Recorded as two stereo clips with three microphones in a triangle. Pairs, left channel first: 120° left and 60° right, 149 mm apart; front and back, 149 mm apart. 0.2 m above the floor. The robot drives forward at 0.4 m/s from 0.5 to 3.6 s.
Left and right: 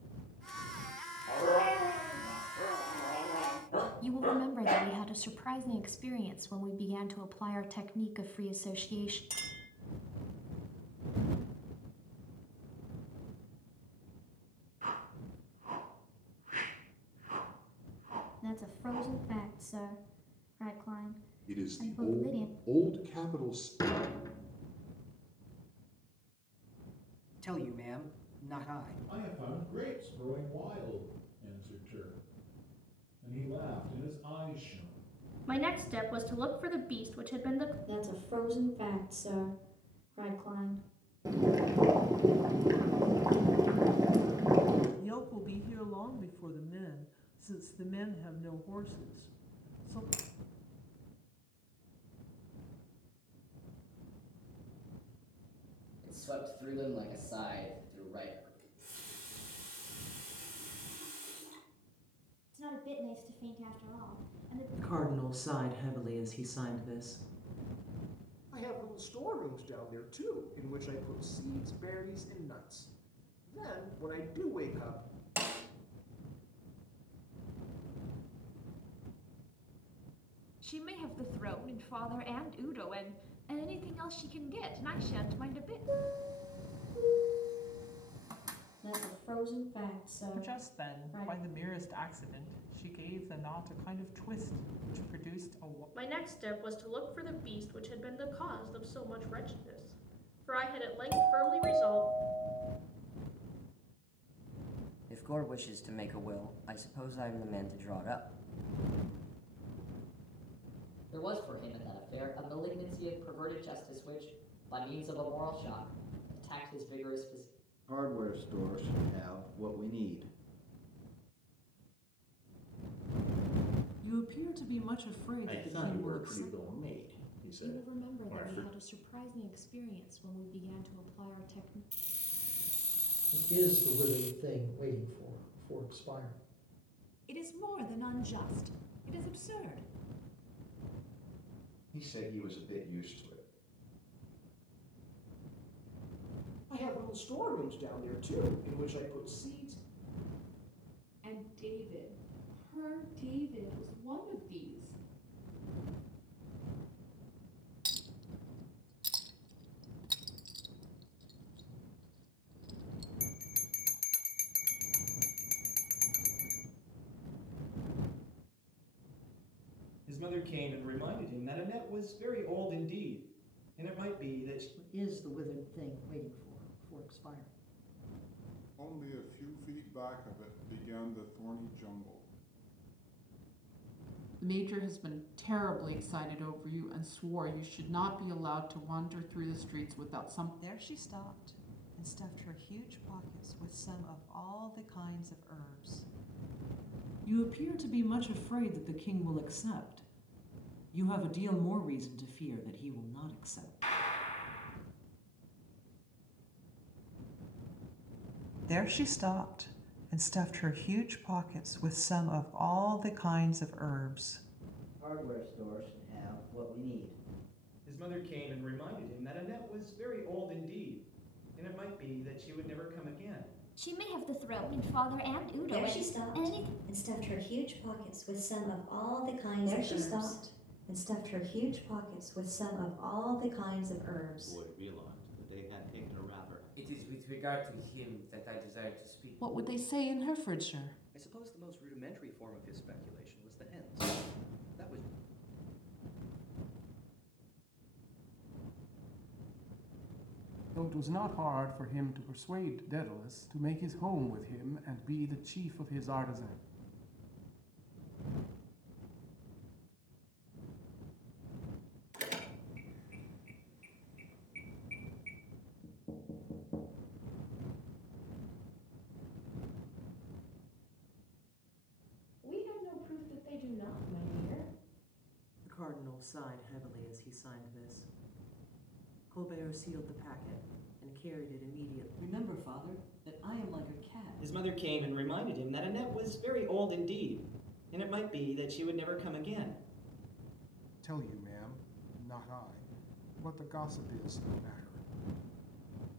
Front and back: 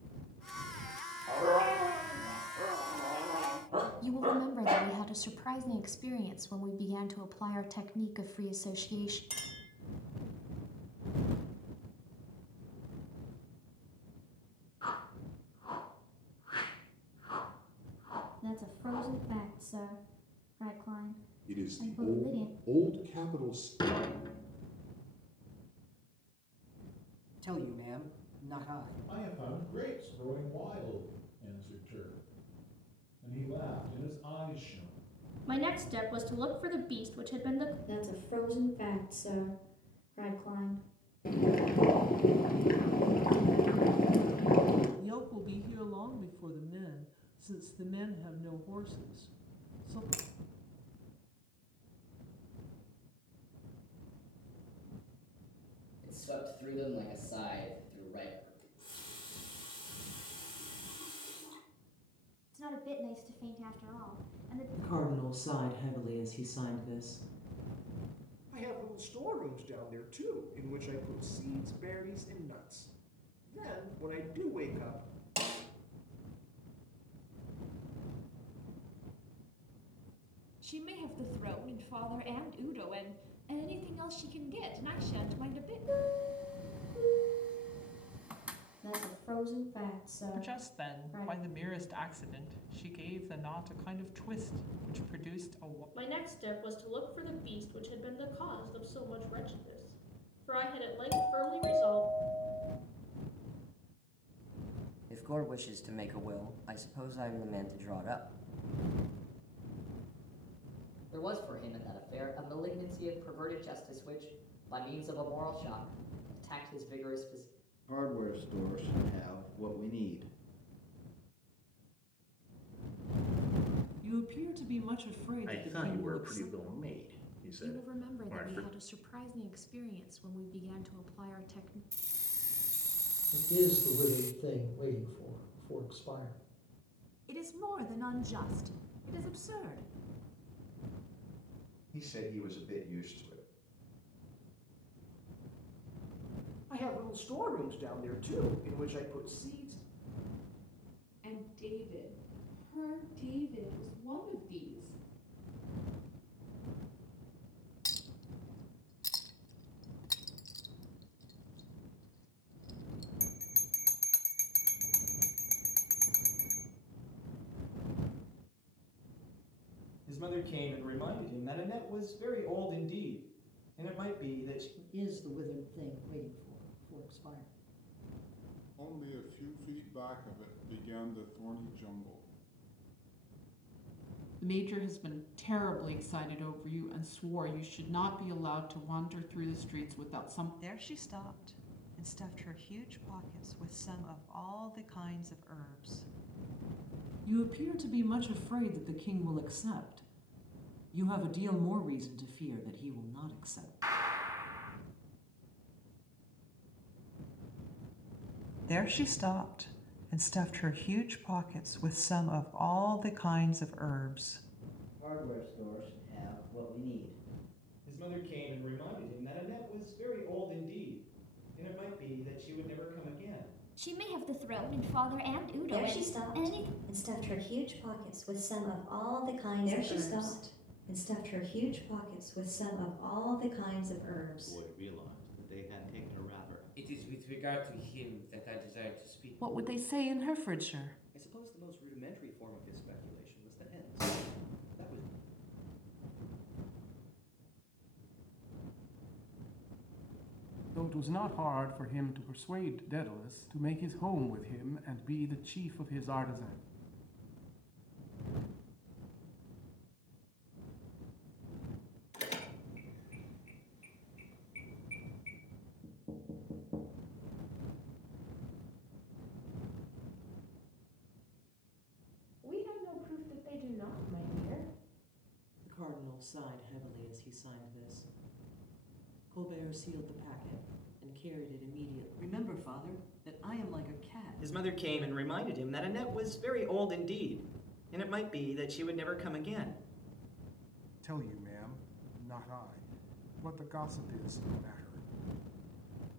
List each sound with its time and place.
1.3 s a dog barking: 120° left, 5.5 m; by 4.9 s 130° left, 6 m
4.0 s a woman speaking: 45° left, 1.3 m
9.3 s a clink: 140° left, 5 m
14.8 s a whoosh: 50° right, 0.7 m
18.4 s a woman speaking: 150° right, 1.6 m
21.5 s a man speaking: 145° right, 3.5 m
23.8 s dishes clattering: 55° left, 1.6 m
27.4 s a man speaking: 155° right, 1.9 m
29.1 s a man speaking: 45° right, 6 m
35.5 s a woman speaking: 140° right, 2 m
37.9 s a woman speaking: 15° right, 5.5 m
41.2 s boiling: 5° left, 2 m
45.0 s a woman speaking: straight behind, 1.2 m
50.1 s a finger snap: 110° left, 2 m
56.0 s a man speaking: straight ahead, 7.5 m
58.6 s a running tap: 55° right, 8 m
62.5 s a woman speaking: 95° right, 8.5 m
64.8 s a woman speaking: 30° left, 2.5 m
68.5 s a man speaking: straight behind, 3.5 m
75.4 s a snare drum: 135° right, 4.5 m
80.6 s a woman speaking: 160° right, 2 m
85.9 s a chime: 105° right, 1.7 m
88.8 s a woman speaking: 65° left, 6.5 m
90.3 s a woman speaking: 90° left, 1.4 m
96.0 s a woman speaking: 35° left, 3 m
101.1 s a doorbell: 15° left, 2.5 m
105.1 s a man speaking: 155° left, 1.0 m
111.1 s a man speaking: 60° left, 8 m
117.9 s a man speaking: 10° right, 2.5 m
124.0 s a woman speaking: 165° left, 2 m
125.5 s a man speaking: 80° left, 3.5 m
127.6 s a woman speaking: 90° left, 2 m
131.9 s keys jangling: 120° left, 0.9 m
133.3 s a man speaking: 50° right, 7 m
137.3 s a woman speaking: 115° left, 1.8 m
141.9 s a man speaking: 65° left, 8 m
146.7 s a man speaking: 80° left, 5 m
151.2 s a woman speaking: 30° right, 9 m
157.8 s a clink: 45° right, 0.6 m
163.2 s a bell: 110° left, 0.9 m
170.1 s a man speaking: 65° right, 7 m
174.8 s a man speaking: 160° right, 2 m
178.8 s a man speaking: 50° left, 3.5 m
184.4 s a woman speaking: 15° right, 1.7 m
190.6 s a woman speaking: 80° left, 1.2 m
197.3 s a woman speaking: 140° left, 1.9 m
203.8 s a gunshot: 120° left, 2 m
208.7 s a woman speaking: 40° right, 0.9 m
215.0 s a man speaking: 35° right, 9 m
217.9 s a man speaking: 25° left, 4 m
223.8 s a woman speaking: 155° left, 2.0 m
225.7 s a woman speaking: 115° left, 6 m
229.6 s a woman speaking: 5° left, 6.5 m
234.4 s a man speaking: 20° right, 3 m
236.8 s a man speaking: 5° left, 5.5 m
239.4 s a woman speaking: 110° left, 1.2 m
241.1 s a man speaking: 30° left, 3.5 m
244.0 s a gunshot: 65° left, 7.5 m
250.8 s a man speaking: 55° right, 1.0 m
262.1 s an alarm: 35° right, 2.5 m
265.8 s knocking: 145° left, 2.5 m
272.4 s a woman speaking: 110° left, 6 m
275.6 s a woman speaking: 170° right, 3 m
282.2 s a man speaking: 80° right, 1.9 m
284.4 s a man speaking: 95° right, 3 m
291.0 s a man speaking: 135° left, 1.1 m